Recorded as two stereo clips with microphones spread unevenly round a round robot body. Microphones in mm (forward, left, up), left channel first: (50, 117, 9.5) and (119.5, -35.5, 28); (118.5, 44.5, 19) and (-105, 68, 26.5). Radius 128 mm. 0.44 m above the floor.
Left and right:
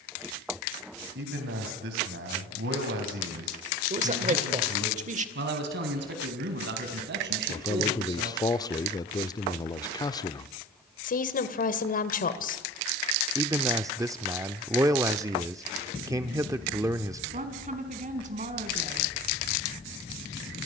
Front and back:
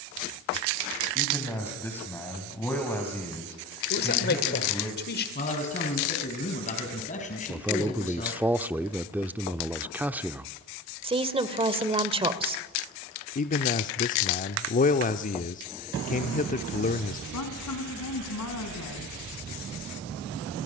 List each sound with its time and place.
1.1 s a man speaking: 90° right, 4 m
3.9 s a man speaking: 30° right, 2 m
5.3 s a man speaking: 70° right, 4 m
7.5 s a man speaking: 95° left, 0.8 m
11.0 s a woman speaking: 110° left, 1.7 m
13.3 s a man speaking: 5° left, 0.8 m
17.3 s a woman speaking: 25° right, 3.5 m